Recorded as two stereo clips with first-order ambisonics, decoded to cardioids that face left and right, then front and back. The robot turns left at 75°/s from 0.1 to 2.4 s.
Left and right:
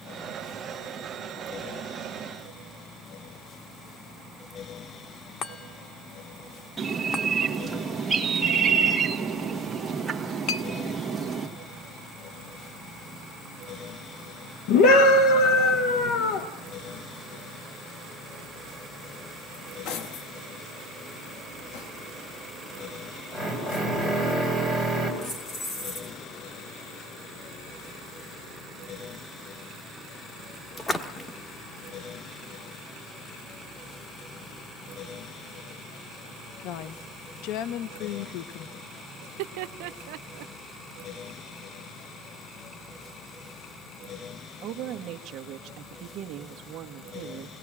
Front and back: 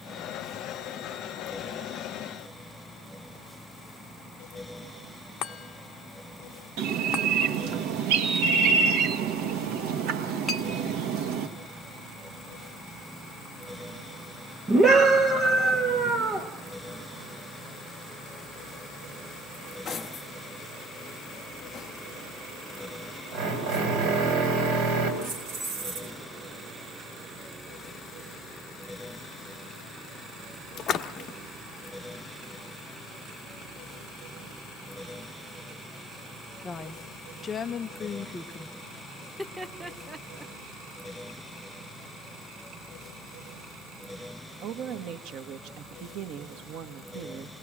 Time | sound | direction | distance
5.4 | a chime | 35° left | 1.0 m
6.8 | a bird | 175° right | 1.6 m
10.5 | a clink | 75° left | 1.4 m
14.7 | a scream | 110° left | 1.3 m
19.5 | cutlery clinking | 70° left | 1.1 m
23.3 | a drill | 160° left | 5.5 m
25.2 | keys jangling | 135° left | 3.5 m
30.8 | a splash | 30° left | 1.0 m
36.6 | a woman speaking | 70° left | 0.7 m
39.2 | laughter | 100° right | 0.9 m
44.6 | a woman speaking | 140° right | 1.3 m